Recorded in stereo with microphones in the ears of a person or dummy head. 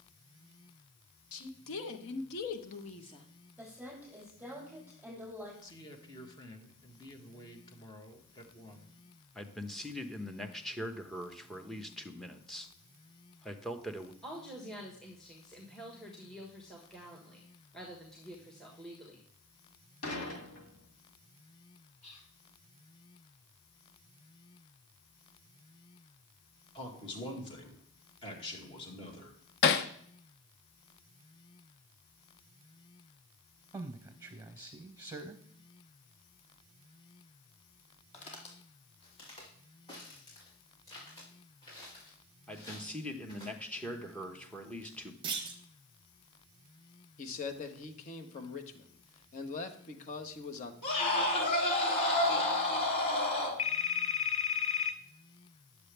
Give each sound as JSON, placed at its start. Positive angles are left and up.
{"t": 1.3, "sound": "a woman speaking", "side_deg": 80, "distance_m": 1.3}
{"t": 3.6, "sound": "a woman speaking", "side_deg": -10, "distance_m": 6.5}
{"t": 5.6, "sound": "a man speaking", "side_deg": 20, "distance_m": 1.3}
{"t": 9.3, "sound": "a man speaking", "side_deg": 0, "distance_m": 0.8}
{"t": 14.2, "sound": "a woman speaking", "side_deg": 5, "distance_m": 1.4}
{"t": 20.0, "sound": "dishes clattering", "side_deg": 80, "distance_m": 2.5}
{"t": 22.0, "sound": "whispering", "side_deg": 35, "distance_m": 2.5}
{"t": 26.8, "sound": "a man speaking", "side_deg": 30, "distance_m": 2.5}
{"t": 29.6, "sound": "hammering", "side_deg": 50, "distance_m": 0.5}
{"t": 33.7, "sound": "a man speaking", "side_deg": -15, "distance_m": 0.6}
{"t": 38.1, "sound": "footsteps", "side_deg": 35, "distance_m": 2.0}
{"t": 42.5, "sound": "a man speaking", "side_deg": 10, "distance_m": 1.0}
{"t": 45.2, "sound": "a clunk", "side_deg": -25, "distance_m": 0.9}
{"t": 47.2, "sound": "a man speaking", "side_deg": 40, "distance_m": 1.1}
{"t": 50.8, "sound": "a scream", "side_deg": 55, "distance_m": 5.0}
{"t": 53.6, "sound": "a phone ringing", "side_deg": 35, "distance_m": 0.7}